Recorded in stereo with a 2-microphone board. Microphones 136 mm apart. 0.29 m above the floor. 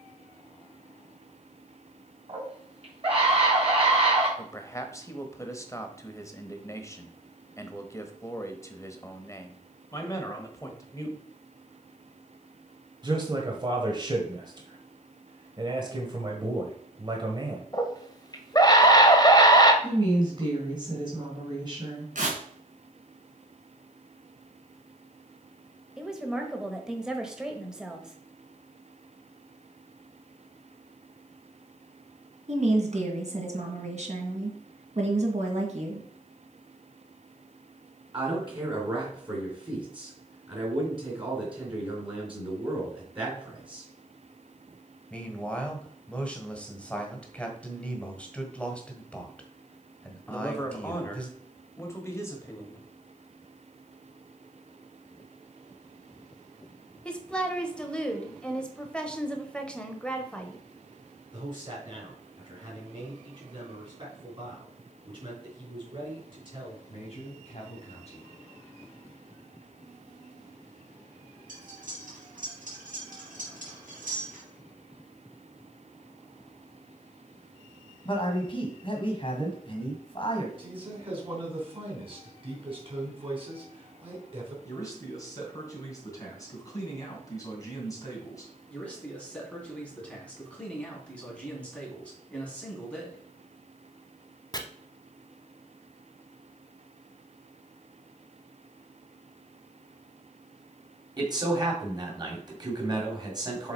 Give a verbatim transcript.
But perhaps he will put a stop to his indignation, and will give glory to his own name. My men are on the point of mutiny. Just like a father should, master. And asking for my boy, like a man. He means dearie, said his mama, reassuring. It was remarkable that things ever straighten themselves. He means dearie, said his mama reassuringly, when he was a boy like you. I don't care a rap for your feasts, and I wouldn't take all the tender young lambs in the world at that price. Meanwhile, motionless and silent, Captain Nemo stood lost in thought. And the I lover of honor, his... what will be his opinion? His flatteries delude, and his professions of affection gratify you. The host sat down, after having made each of them a respectful bow, which meant that he was ready to tell Major Cavalcanti. But I repeat that we haven't any fire. Caesar has one of the finest, deepest toned voices I ever... Eurystheus set Hercules the task of cleaning out these Augean stables. Eurystheus set Hercules the task of cleaning out these Augean stables in a single day. It so happened that night that Cucumetto had sent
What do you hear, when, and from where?
2.3 s a scream: 45° right (ahead or behind), 3 m
4.4 s a man speaking: 20° left (ahead or behind), 0.9 m
9.9 s a man speaking: 25° left (ahead or behind), 1.4 m
13.0 s a man speaking: 35° right (ahead or behind), 1.3 m
17.7 s a scream: 30° left (ahead or behind), 1.2 m
19.8 s a woman speaking: 35° right (ahead or behind), 2.5 m
22.1 s tearing paper: 70° right (ahead or behind), 3 m
26.0 s a woman speaking: 5° right (ahead or behind), 1.1 m
32.5 s a woman speaking: 55° right (ahead or behind), 2 m
38.1 s a man speaking: 40° right (ahead or behind), 2.5 m
45.1 s a man speaking: 10° left (ahead or behind), 1.5 m
50.3 s a man speaking: 20° left (ahead or behind), 1.4 m
57.0 s a woman speaking: 10° left (ahead or behind), 1.0 m
61.3 s a man speaking: 40° right (ahead or behind), 4 m
66.9 s a man speaking: 50° left (ahead or behind), 2.5 m
71.5 s cutlery clinking: 75° right (ahead or behind), 4 m
78.0 s a man speaking: 40° left (ahead or behind), 1.5 m
80.6 s a man speaking: 40° right (ahead or behind), 3 m
84.7 s a man speaking: 25° left (ahead or behind), 3 m
88.7 s a man speaking: 10° left (ahead or behind), 3 m
94.5 s chopping: 30° left (ahead or behind), 1.0 m
101.2 s a man speaking: 30° right (ahead or behind), 2.5 m